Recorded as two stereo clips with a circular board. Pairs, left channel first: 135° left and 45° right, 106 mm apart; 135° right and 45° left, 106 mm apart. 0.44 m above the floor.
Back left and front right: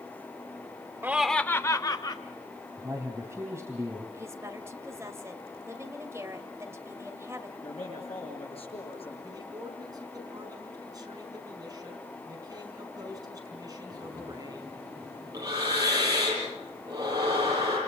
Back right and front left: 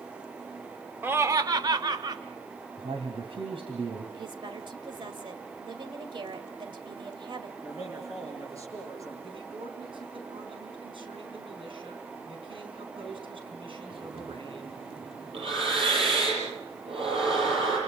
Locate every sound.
1.0 s laughter: 5° right, 0.9 m; by 2.2 s 90° left, 1.9 m
2.8 s a man speaking: 15° left, 2.5 m
4.1 s a woman speaking: 15° left, 2 m
7.6 s a man speaking: 105° left, 9 m
9.2 s a man speaking: 10° left, 5 m
13.9 s breathing: 10° left, 9.5 m